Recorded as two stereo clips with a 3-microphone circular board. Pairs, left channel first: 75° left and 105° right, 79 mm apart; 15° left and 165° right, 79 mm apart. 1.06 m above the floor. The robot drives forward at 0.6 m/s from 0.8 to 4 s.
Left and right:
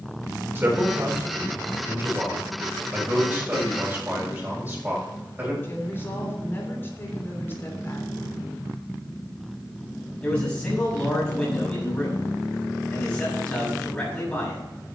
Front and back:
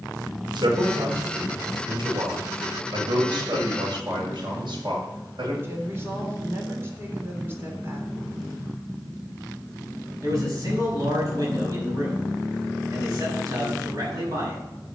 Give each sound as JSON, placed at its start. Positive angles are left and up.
{"t": 0.6, "sound": "a man speaking", "azimuth_deg": -165, "distance_m": 4.5}
{"t": 5.6, "sound": "a woman speaking", "azimuth_deg": 135, "distance_m": 3.5}
{"t": 10.2, "sound": "a man speaking", "azimuth_deg": 150, "distance_m": 6.5}